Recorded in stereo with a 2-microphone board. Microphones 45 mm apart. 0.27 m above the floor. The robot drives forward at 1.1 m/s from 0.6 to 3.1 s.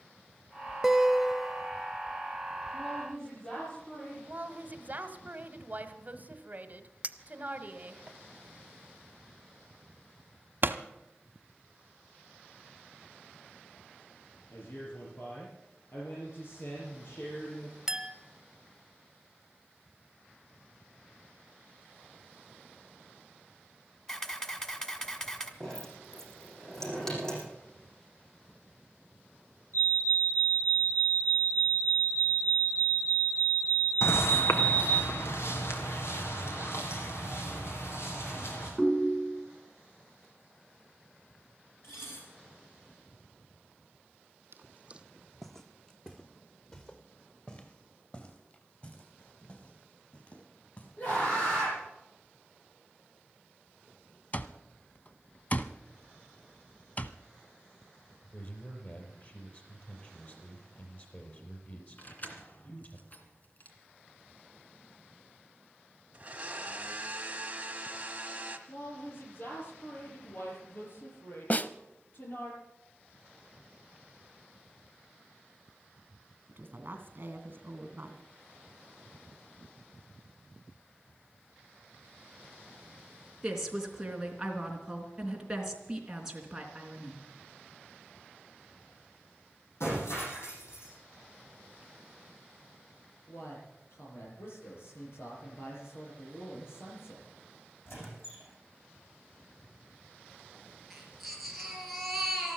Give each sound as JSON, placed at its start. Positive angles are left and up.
{"t": 0.8, "sound": "a guitar", "side_deg": -10, "distance_m": 0.6}
{"t": 2.7, "sound": "a woman speaking", "side_deg": 15, "distance_m": 8.5}
{"t": 4.3, "sound": "a woman speaking", "side_deg": -40, "distance_m": 1.3}
{"t": 7.0, "sound": "a clink", "side_deg": -35, "distance_m": 0.8}
{"t": 10.6, "sound": "a pop", "side_deg": -55, "distance_m": 0.9}
{"t": 14.5, "sound": "a man speaking", "side_deg": 55, "distance_m": 5.5}
{"t": 17.9, "sound": "a clink", "side_deg": -10, "distance_m": 1.1}
{"t": 24.1, "sound": "a camera shutter", "side_deg": 15, "distance_m": 1.6}
{"t": 25.6, "sound": "dripping", "side_deg": 15, "distance_m": 8.5}
{"t": 29.7, "sound": "a fire alarm", "side_deg": 55, "distance_m": 8.5}
{"t": 34.0, "sound": "footsteps", "side_deg": 75, "distance_m": 0.8}
{"t": 38.8, "sound": "a ringtone", "side_deg": 15, "distance_m": 2.0}
{"t": 41.8, "sound": "dishes clattering", "side_deg": 75, "distance_m": 5.5}
{"t": 44.5, "sound": "footsteps", "side_deg": -55, "distance_m": 0.6}
{"t": 51.0, "sound": "a scream", "side_deg": 40, "distance_m": 9.0}
{"t": 54.3, "sound": "an alarm clock", "side_deg": 35, "distance_m": 0.8}
{"t": 58.3, "sound": "a man speaking", "side_deg": 45, "distance_m": 5.5}
{"t": 62.0, "sound": "keys jangling", "side_deg": 40, "distance_m": 2.5}
{"t": 66.1, "sound": "a blender", "side_deg": -30, "distance_m": 1.6}
{"t": 68.7, "sound": "a woman speaking", "side_deg": 50, "distance_m": 6.5}
{"t": 71.5, "sound": "a snare drum", "side_deg": 40, "distance_m": 0.6}
{"t": 76.5, "sound": "a woman speaking", "side_deg": -50, "distance_m": 2.5}
{"t": 83.4, "sound": "a woman speaking", "side_deg": -15, "distance_m": 3.5}
{"t": 89.8, "sound": "breaking glass", "side_deg": 75, "distance_m": 8.0}
{"t": 93.3, "sound": "a man speaking", "side_deg": 65, "distance_m": 8.5}
{"t": 97.8, "sound": "a squeak", "side_deg": 60, "distance_m": 7.5}
{"t": 100.9, "sound": "a baby crying", "side_deg": -5, "distance_m": 4.0}